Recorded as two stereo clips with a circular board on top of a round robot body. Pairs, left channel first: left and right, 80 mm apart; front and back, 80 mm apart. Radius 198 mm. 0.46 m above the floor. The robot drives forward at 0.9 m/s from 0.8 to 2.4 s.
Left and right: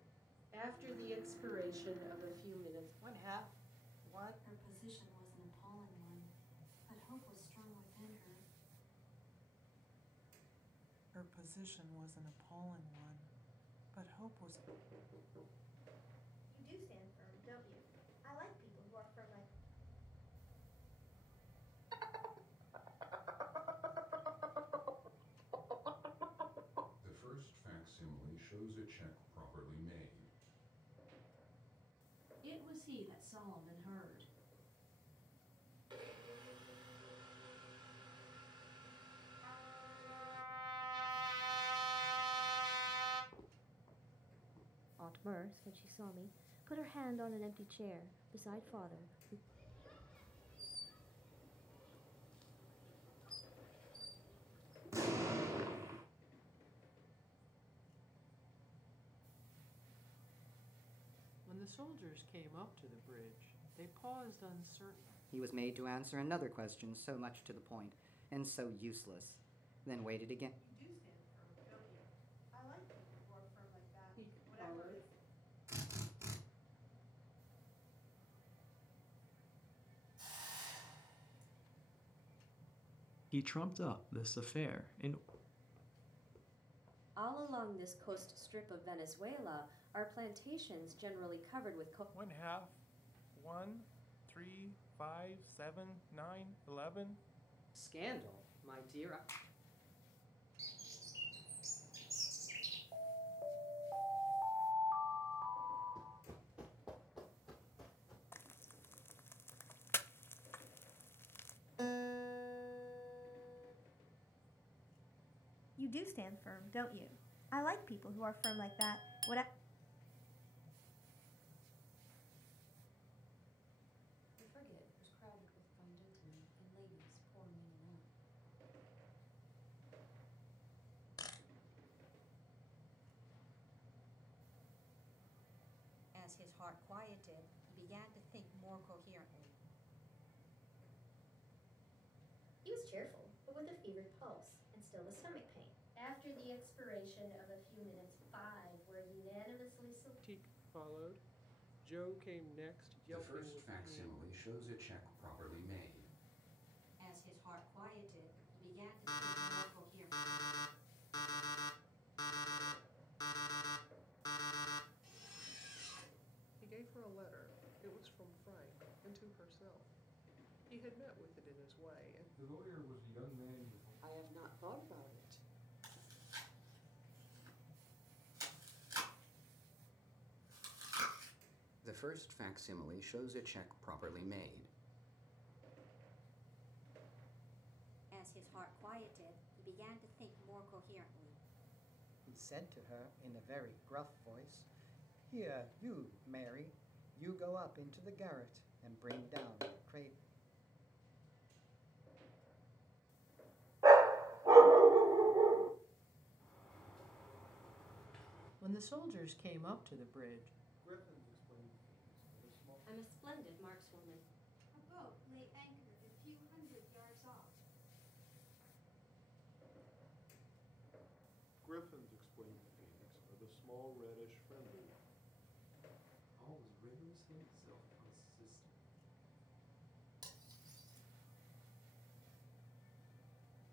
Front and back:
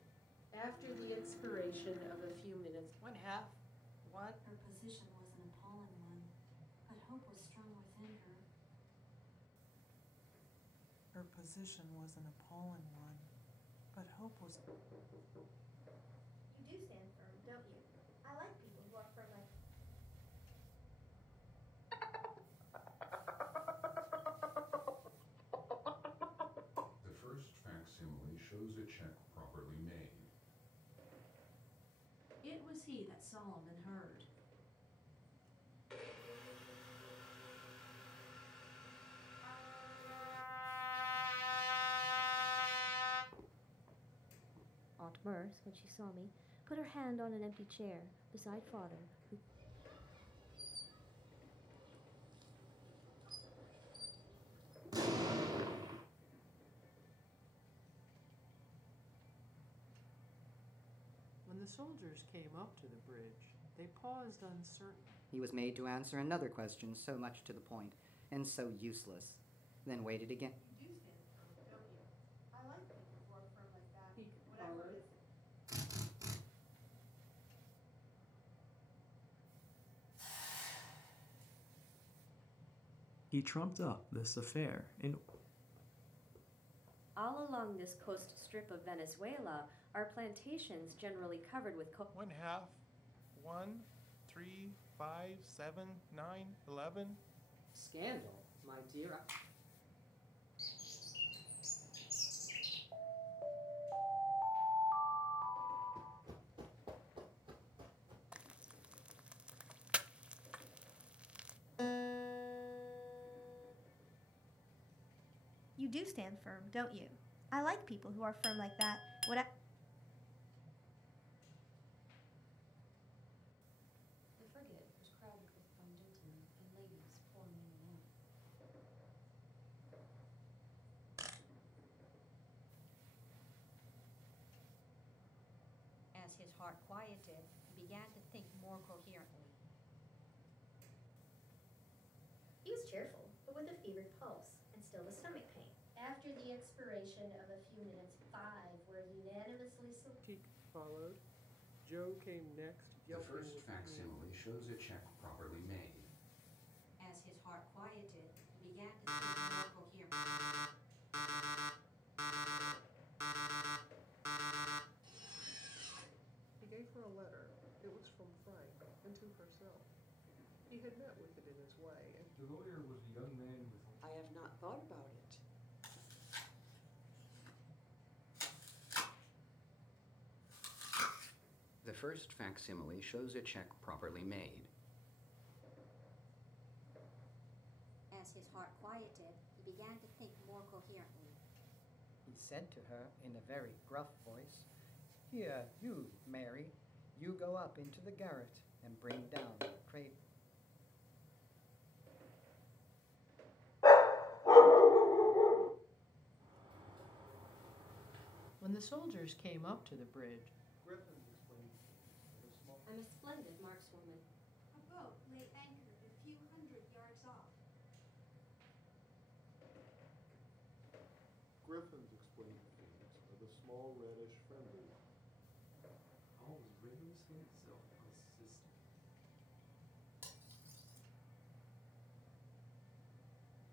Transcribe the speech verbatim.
After the expiration of a few minutes, one half, one. Her position was an appalling one, but hope was strong within her. Her position was an appalling one, but hope was... You do stand firm, don't you? I like people who are firm like... The first facsimile shows a check properly made. It was he that Solomon heard. Aunt Mirth, when she saw me, put her hand on an empty chair beside Father, who... When the soldiers came up to the bridge, they paused uncertain. He was made to answer another question so much to the point, and so useless, then waited again. You do stand firm, don't you? I like people who are firm like that. He whatever it is. He trumped up this affair in... All along this coast strip of Venezuela are plantations generally covered with co- One half, one, three, five, seven, nine, eleven. Scandal, my dear. You do stand firm, don't you? I like people who are firm like that. What I... The frigate was crowded with banditti and ladies pouring in and out. As his heart quieted, he began to think more coherently. He was cheerful, but with a fevered pulse, and still with stomach pain. After the expiration of a few minutes, five were unanimously selected. Teak followed. Joe came next. The first facsimile shows a check properly made. As his heart quieted, he began to think more coherently. He gave her a letter. It was from Frank, and to herself. He had met with it in his way. And the lawyer was a young man with... I have not thought about it. The first facsimile shows a check properly made. As his heart quieted, he began to think more coherently. He said to her in a very gruff voice, "Here, you, Mary, you go up into the garret and bring down the cradle." When the soldiers came up to the bridge, Griffin explained, I'm a splendid markswoman. A boat lay anchored a few hundred yards off. Griffin explained the things of a small reddish friendly. How rigorously self-consistent.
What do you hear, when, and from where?
0.5 s a woman speaking: 40° right, 2 m; by 2.9 s 90° right, 1.5 m
3.0 s a man speaking: 105° right, 1.6 m
4.4 s a woman speaking: 165° left, 4 m
11.1 s a woman speaking: 40° right, 1.0 m
14.7 s knocking: 55° right, 4.5 m
16.5 s a woman speaking: 160° left, 3 m
19.5 s an explosion: 70° right, 5.5 m
21.9 s laughter: 75° right, 1.4 m
27.0 s a man speaking: 90° right, 3.5 m
32.4 s a woman speaking: 65° right, 4.5 m
35.9 s a blender: 85° right, 1.4 m
39.4 s a trumpet: 65° right, 1.4 m
43.3 s footsteps: 115° left, 0.9 m; by 44.7 s 140° left, 1.9 m
45.0 s a woman speaking: 130° right, 0.7 m
49.5 s a squeak: 165° left, 1.4 m
54.9 s an explosion: 145° right, 1.0 m
61.5 s a woman speaking: 145° right, 1.2 m
65.3 s a man speaking: 135° right, 0.7 m
70.6 s a woman speaking: 160° left, 4 m
74.2 s a woman speaking: 125° right, 2.5 m
75.7 s a drill: 140° right, 2.0 m
80.2 s a hiss: 75° right, 4.5 m
83.3 s a man speaking: 25° left, 0.7 m
85.3 s footsteps: 130° right, 0.6 m; by 87.0 s 155° left, 1.2 m
87.2 s a woman speaking: 115° right, 1.4 m
92.1 s a man speaking: 105° left, 0.7 m
97.8 s a man speaking: straight behind, 1.2 m
99.3 s a crack: 130° left, 1.7 m
100.6 s a bird: 50° right, 3 m
102.9 s an alarm: 115° right, 2.5 m
106.0 s running footsteps: 120° right, 0.6 m; by 108.2 s 175° left, 2 m
108.3 s frying: 115° left, 0.6 m
111.8 s a guitar: 80° right, 2 m
115.8 s a woman speaking: 100° left, 0.9 m
118.4 s a clink: 100° right, 0.7 m
124.4 s a woman speaking: 145° left, 2.5 m
131.2 s a camera shutter: 130° left, 0.6 m
136.1 s a woman speaking: 65° right, 1.3 m
142.7 s a woman speaking: 85° right, 3.5 m
145.9 s a woman speaking: 165° left, 4 m
150.2 s a woman speaking: 165° right, 0.9 m
153.1 s a man speaking: 50° right, 5 m
157.0 s a woman speaking: 60° right, 5 m
159.1 s an alarm clock: 125° left, 1.3 m
165.0 s a zipper: 175° right, 2.5 m
166.6 s a woman speaking: 170° left, 1.5 m
172.4 s a man speaking: 45° right, 4 m
174.0 s a woman speaking: 80° right, 1.5 m
175.8 s chewing: 55° right, 5 m
181.8 s a man speaking: 70° right, 0.9 m
188.1 s a woman speaking: 145° right, 1.6 m
192.3 s a man speaking: 60° right, 1.0 m
199.1 s knocking: 125° right, 1.6 m
203.8 s a dog barking: 45° right, 0.6 m
206.4 s a sliding door: 170° left, 1.2 m
208.6 s a woman speaking: 65° right, 1.2 m
210.8 s a man speaking: 95° right, 2.5 m
212.9 s a woman speaking: 170° right, 2.5 m
214.7 s a woman speaking: 60° right, 4 m
221.6 s a man speaking: 175° right, 1.4 m
226.3 s a man speaking: 80° right, 5 m
230.2 s cutlery clinking: 120° right, 2.5 m